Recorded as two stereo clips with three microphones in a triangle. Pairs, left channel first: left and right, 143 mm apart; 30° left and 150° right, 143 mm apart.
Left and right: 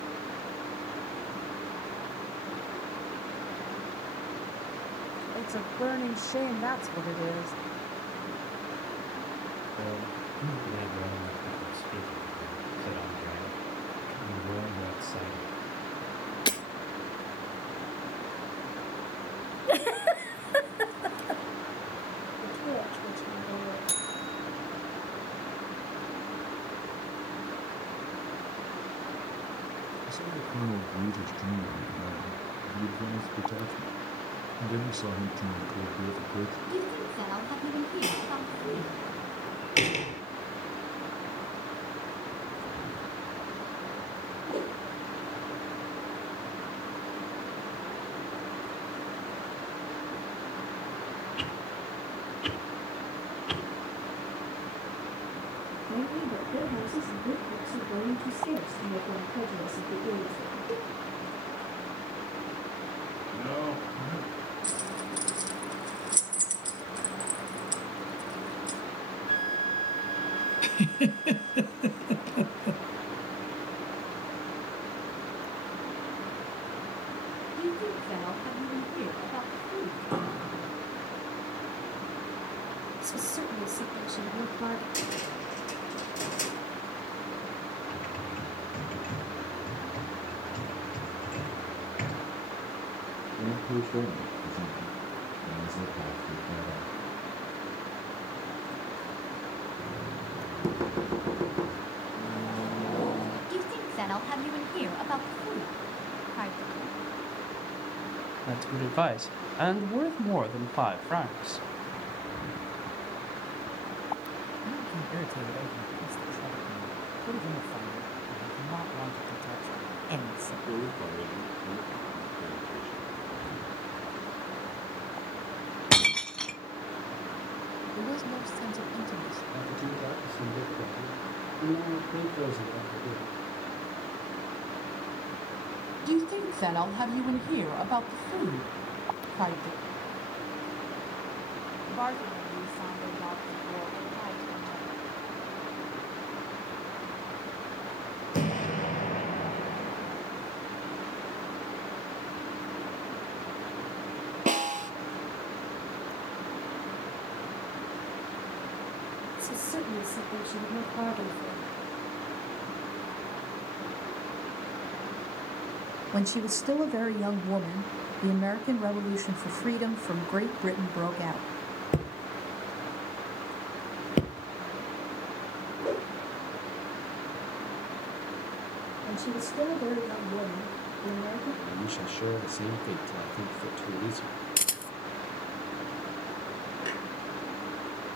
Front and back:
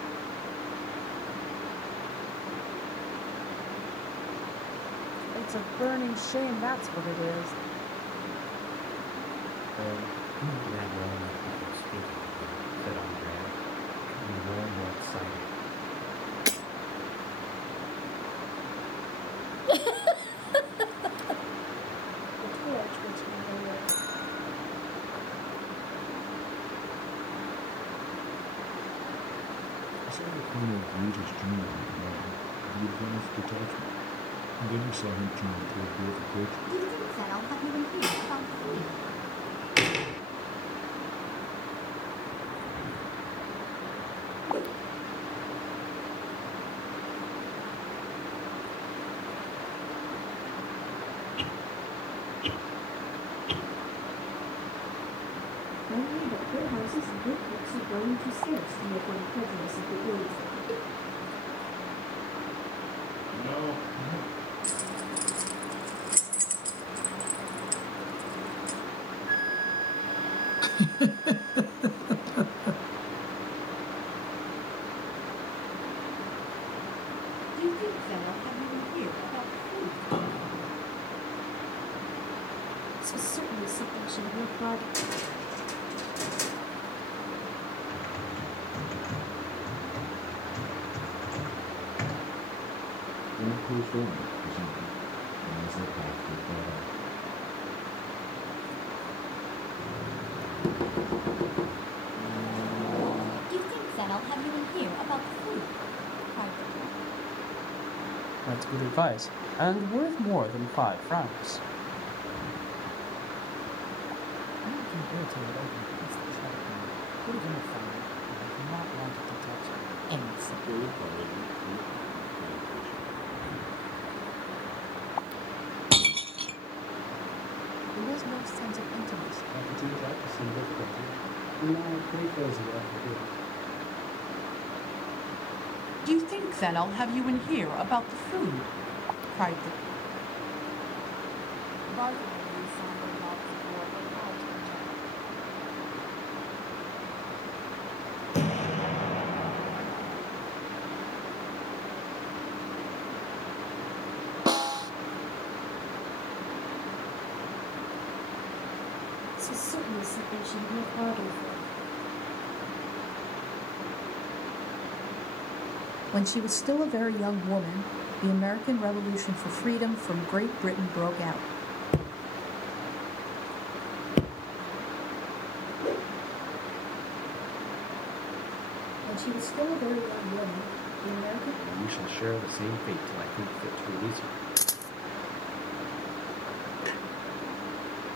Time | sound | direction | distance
5.3 | a woman speaking | 60° left | 1.1 m
9.8 | a man speaking | 75° right | 4 m
16.5 | breaking glass | 145° left | 2.5 m
19.7 | a giggle | 25° left | 0.9 m
22.4 | a woman speaking | 55° left | 5 m
23.9 | a buzzer | 85° right | 0.7 m
30.1 | a man speaking | 145° right | 2 m
36.7 | a woman speaking | 35° right | 3 m
38.0 | a door slam | 120° left | 3.5 m
44.5 | a whoosh | 45° right | 2 m
51.4 | a whoosh | straight behind | 3 m
55.9 | a woman speaking | 50° right | 3.5 m
60.7 | a cowbell | 70° right | 2 m
63.3 | a man speaking | 10° right | 3.5 m
64.6 | keys jangling | 150° right | 3 m
69.3 | a flute | 40° left | 5 m
70.6 | a giggle | 85° left | 1.2 m
77.6 | a woman speaking | 10° left | 6.5 m
80.1 | a piano | 20° right | 0.6 m
83.0 | a woman speaking | 30° right | 3 m
84.9 | a cupboard door | 100° left | 4.5 m
87.9 | typing on a keyboard | 95° left | 5 m
93.4 | a man speaking | 25° right | 3.5 m
99.8 | knocking | 25° right | 3.5 m
102.2 | a microwave | 60° left | 1.6 m
103.5 | a woman speaking | 5° left | 1.7 m
108.5 | a woman speaking | 15° right | 1.2 m
114.7 | a man speaking | 155° right | 1.2 m
120.7 | a man speaking | straight behind | 2.5 m
125.9 | breaking glass | 175° left | 0.6 m
128.0 | a woman speaking | 70° left | 1.1 m
129.5 | a man speaking | 40° right | 6 m
136.1 | a woman speaking | 55° right | 1.9 m
141.9 | a woman speaking | 170° left | 1.3 m
148.3 | an explosion | 65° left | 3.5 m
154.5 | a snare drum | 90° right | 1.6 m
159.4 | a woman speaking | 10° right | 6 m
166.1 | a woman speaking | 30° right | 1.3 m
171.9 | hammering | 60° left | 2 m
175.8 | a whoosh | 5° right | 6.5 m
179.1 | a woman speaking | 20° left | 6.5 m
181.6 | a man speaking | 130° left | 2.5 m
184.6 | a camera shutter | 95° left | 0.7 m
186.8 | a clunk | 35° right | 5.5 m